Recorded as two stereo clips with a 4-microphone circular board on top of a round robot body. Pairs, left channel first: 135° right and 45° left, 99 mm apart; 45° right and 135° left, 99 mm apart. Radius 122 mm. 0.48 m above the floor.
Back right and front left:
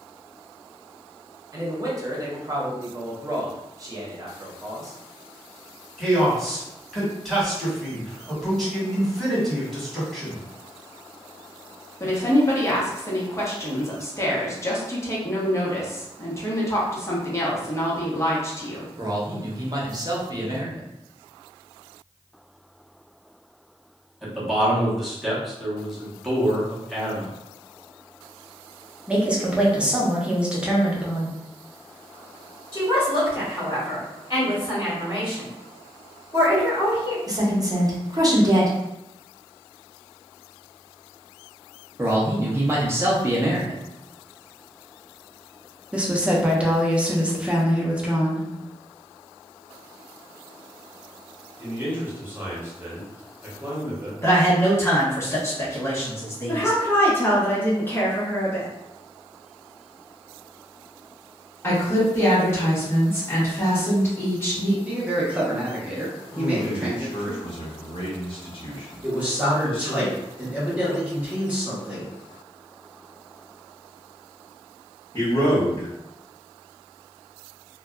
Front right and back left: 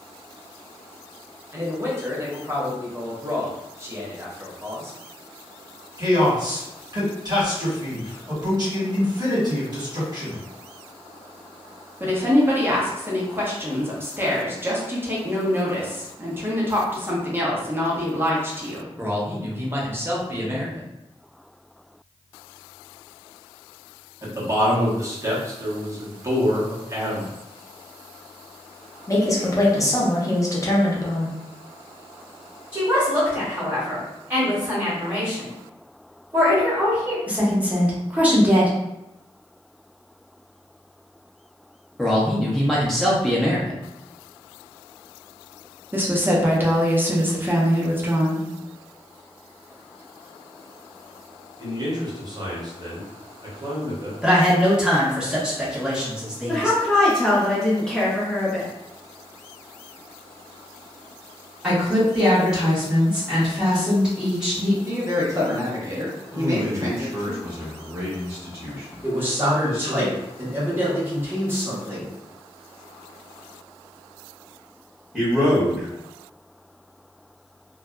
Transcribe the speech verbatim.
And in the winter, they will probably go abroad, she ended after a pause. Chaos, catastrophe, approaching an infinity of destruction. But if anybody asks any questions upstairs, just you take no notice, and turn the talk to something else, and I'll be obliged to you. For all he knew, he might himself be American. At the bottom of the steps, there was a door of adamant. Make his complaint to someone he was determined upon. She was looked at, however, and with some admiration. For in her own hearing, the second said, "Crush him dead." For all he knew, he might himself be American. This was said by Dolly as soon as the family had withdrawn. In the interest of science, then, I clung with it. But I had no time for such speculations as these. But how could I tell that I didn't care for her a bit? I clipped the advertisements and fastened each neatly. You're a very clever navigator. You made the transit. The church was a great institution. It was soldered tight and evidently contained something. He rode.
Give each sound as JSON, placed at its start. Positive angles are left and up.
{"t": 1.5, "sound": "a man speaking", "azimuth_deg": 80, "distance_m": 1.0}
{"t": 6.0, "sound": "a man speaking", "azimuth_deg": 140, "distance_m": 1.6}
{"t": 12.0, "sound": "a woman speaking", "azimuth_deg": -170, "distance_m": 1.0}
{"t": 19.0, "sound": "a man speaking", "azimuth_deg": 75, "distance_m": 0.9}
{"t": 24.2, "sound": "a man speaking", "azimuth_deg": 135, "distance_m": 1.1}
{"t": 29.1, "sound": "a woman speaking", "azimuth_deg": -25, "distance_m": 1.0}
{"t": 32.7, "sound": "a woman speaking", "azimuth_deg": -165, "distance_m": 1.4}
{"t": 37.3, "sound": "a woman speaking", "azimuth_deg": 65, "distance_m": 0.9}
{"t": 42.0, "sound": "a man speaking", "azimuth_deg": 35, "distance_m": 0.7}
{"t": 45.9, "sound": "a woman speaking", "azimuth_deg": 105, "distance_m": 0.8}
{"t": 51.6, "sound": "a man speaking", "azimuth_deg": 110, "distance_m": 1.3}
{"t": 54.2, "sound": "a man speaking", "azimuth_deg": -150, "distance_m": 1.0}
{"t": 56.5, "sound": "a woman speaking", "azimuth_deg": -120, "distance_m": 0.9}
{"t": 61.6, "sound": "a woman speaking", "azimuth_deg": -155, "distance_m": 1.4}
{"t": 64.8, "sound": "a man speaking", "azimuth_deg": 115, "distance_m": 0.7}
{"t": 66.3, "sound": "a man speaking", "azimuth_deg": -165, "distance_m": 1.3}
{"t": 69.0, "sound": "a man speaking", "azimuth_deg": 100, "distance_m": 1.2}
{"t": 75.1, "sound": "a man speaking", "azimuth_deg": -155, "distance_m": 1.5}